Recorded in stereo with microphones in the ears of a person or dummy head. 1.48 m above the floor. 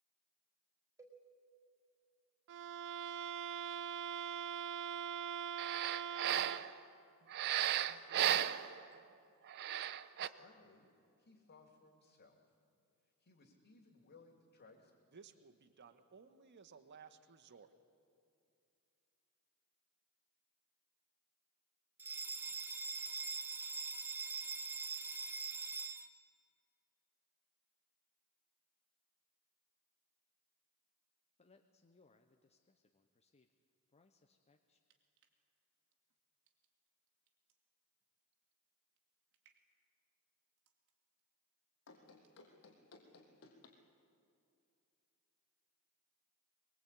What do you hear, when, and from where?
1.0 s a cowbell: 20° right (ahead or behind), 4 m
2.5 s a violin: 65° right (ahead or behind), 0.6 m
5.6 s breathing: 55° right (ahead or behind), 0.8 m
10.4 s a man speaking: 50° left (ahead or behind), 3 m
15.1 s a man speaking: 60° right (ahead or behind), 1.3 m
22.0 s a fire alarm: 10° right (ahead or behind), 1.2 m
31.4 s a man speaking: 30° left (ahead or behind), 0.9 m
34.9 s crushing: 65° right (ahead or behind), 2.5 m
41.9 s running footsteps: 65° left (ahead or behind), 4.5 m; by 43.8 s 50° left (ahead or behind), 3.5 m